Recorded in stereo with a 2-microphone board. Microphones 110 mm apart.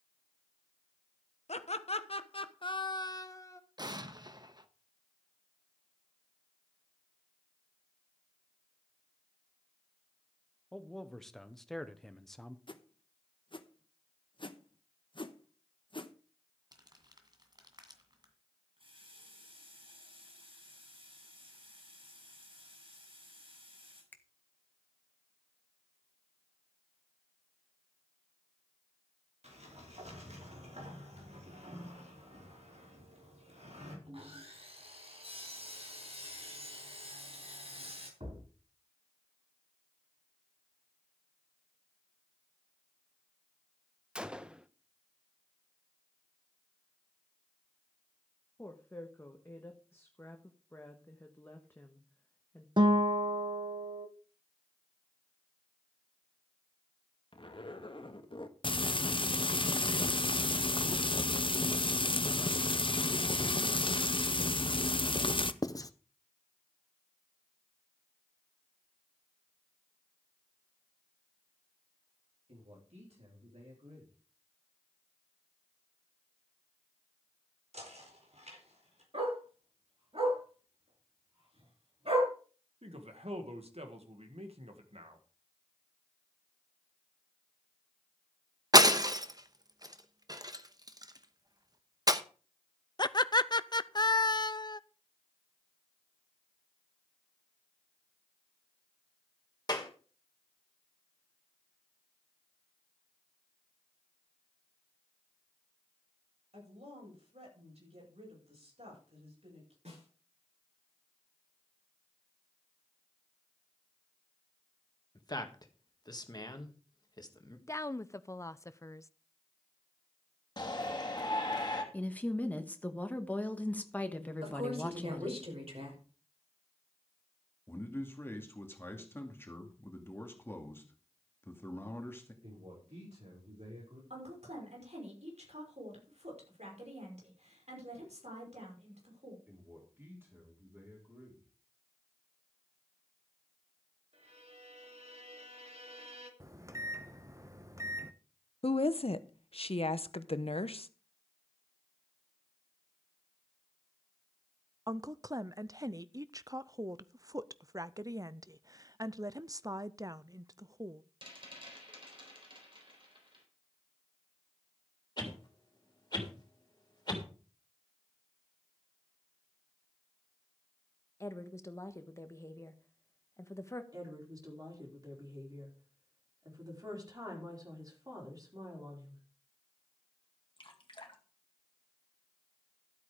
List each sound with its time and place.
1.5 s laughter: 80° left, 1.1 m; by 3.6 s 25° left (ahead or behind), 1.2 m
3.8 s an explosion: 40° right (ahead or behind), 0.8 m
10.7 s a man speaking: 5° left (ahead or behind), 1.1 m
12.7 s a whoosh: 50° left (ahead or behind), 0.9 m
16.7 s crumpling: 40° right (ahead or behind), 2 m
18.8 s a running tap: 55° right (ahead or behind), 6.5 m
24.1 s a finger snap: 15° left (ahead or behind), 1.1 m
29.4 s a sliding door: 85° right, 4 m
34.0 s sawing: 60° right (ahead or behind), 3.5 m
38.2 s a thud: 65° right (ahead or behind), 7.5 m
44.1 s a gunshot: 10° right (ahead or behind), 0.6 m
48.6 s a woman speaking: 20° left (ahead or behind), 1.2 m
52.8 s a guitar: 45° right (ahead or behind), 1.1 m
57.3 s a zipper: 50° left (ahead or behind), 1.2 m
58.6 s frying: 50° left (ahead or behind), 0.7 m
65.6 s writing: 35° left (ahead or behind), 0.8 m
72.5 s a man speaking: 75° right (ahead or behind), 3.5 m
77.7 s knocking: 85° right, 4 m
79.1 s a dog barking: 65° right (ahead or behind), 7 m
82.8 s a man speaking: 70° right (ahead or behind), 1.8 m
88.7 s breaking glass: 35° right (ahead or behind), 0.8 m
93.0 s laughter: 40° left (ahead or behind), 0.6 m
99.7 s a clap: 40° left (ahead or behind), 1.8 m
106.5 s a woman speaking: 70° right (ahead or behind), 8.5 m
109.8 s a snare drum: 80° right, 8.5 m
115.2 s a man speaking: 40° left (ahead or behind), 1.7 m
117.7 s a woman speaking: 30° left (ahead or behind), 0.6 m
120.6 s a shout: 40° left (ahead or behind), 2.5 m
121.9 s a woman speaking: 15° left (ahead or behind), 1.2 m
124.4 s a woman speaking: 65° right (ahead or behind), 6 m
127.7 s a man speaking: 20° left (ahead or behind), 2.5 m
132.4 s a man speaking: 75° right (ahead or behind), 5.5 m
134.1 s a woman speaking: 85° right, 5.5 m
139.5 s a man speaking: 25° right (ahead or behind), 4 m
144.1 s a violin: 70° right (ahead or behind), 2 m
146.4 s a microwave: 30° right (ahead or behind), 0.8 m
148.6 s a woman speaking: 65° left (ahead or behind), 0.8 m
154.9 s a woman speaking: 35° right (ahead or behind), 0.5 m
161.2 s a rattle: 50° right (ahead or behind), 4 m
165.2 s a whoosh: 40° left (ahead or behind), 3.5 m
171.2 s a woman speaking: 25° left (ahead or behind), 1.3 m
173.9 s a woman speaking: 35° right (ahead or behind), 4.5 m
180.6 s dripping: 45° left (ahead or behind), 2.0 m